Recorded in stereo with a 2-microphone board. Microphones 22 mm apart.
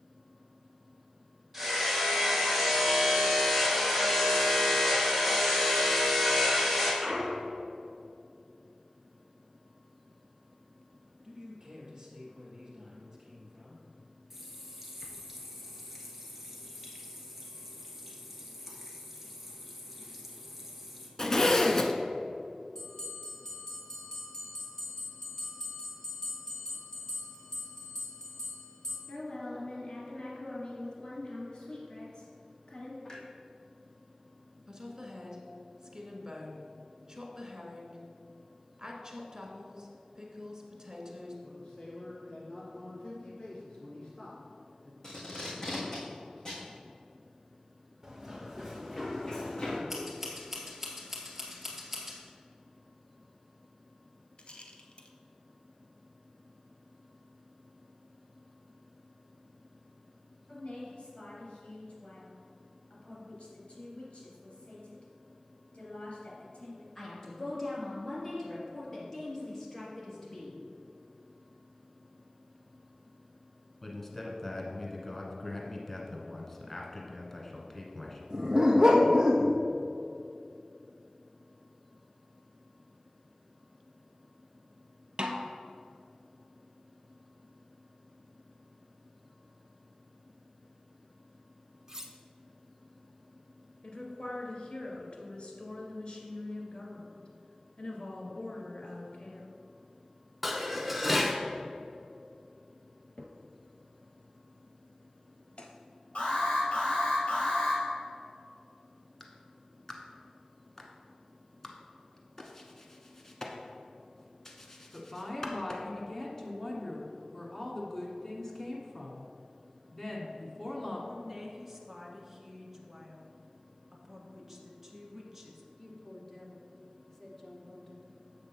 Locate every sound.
1.5 s hammering: 10° right (ahead or behind), 2.5 m
7.0 s a clunk: 35° right (ahead or behind), 1.4 m
11.2 s a man speaking: 35° right (ahead or behind), 3 m
14.3 s a running tap: 10° right (ahead or behind), 1.3 m
21.2 s a zipper: 20° left (ahead or behind), 0.6 m
22.8 s a bell: 15° left (ahead or behind), 2.0 m
29.1 s a woman speaking: 35° left (ahead or behind), 1.8 m
33.0 s a clunk: 25° left (ahead or behind), 1.4 m
34.7 s a woman speaking: 30° right (ahead or behind), 1.3 m
41.4 s a man speaking: 40° left (ahead or behind), 1.8 m
45.0 s tape being pulled: 25° left (ahead or behind), 3 m
48.0 s running footsteps: 20° right (ahead or behind), 3 m; by 49.8 s 35° left (ahead or behind), 2.5 m
49.9 s scissors: 20° right (ahead or behind), 2 m
54.4 s a rattle: 55° left (ahead or behind), 0.9 m
60.5 s a woman speaking: 55° left (ahead or behind), 3 m
67.0 s a woman speaking: 15° left (ahead or behind), 3 m
73.8 s a man speaking: 15° left (ahead or behind), 1.1 m
78.3 s a dog barking: 35° right (ahead or behind), 1.4 m
85.2 s a snare drum: 50° right (ahead or behind), 0.8 m
91.9 s cutlery clinking: 25° right (ahead or behind), 0.7 m
93.8 s a woman speaking: 45° left (ahead or behind), 1.6 m
100.4 s dishes clattering: centre (ahead or behind), 0.7 m
103.2 s a crack: 65° left (ahead or behind), 1.0 m
106.2 s an alarm: 55° left (ahead or behind), 2.5 m
109.2 s a clap: 20° left (ahead or behind), 0.9 m
114.9 s a woman speaking: 15° left (ahead or behind), 1.3 m
121.1 s a woman speaking: 20° right (ahead or behind), 1.4 m
125.8 s a woman speaking: 15° left (ahead or behind), 1.2 m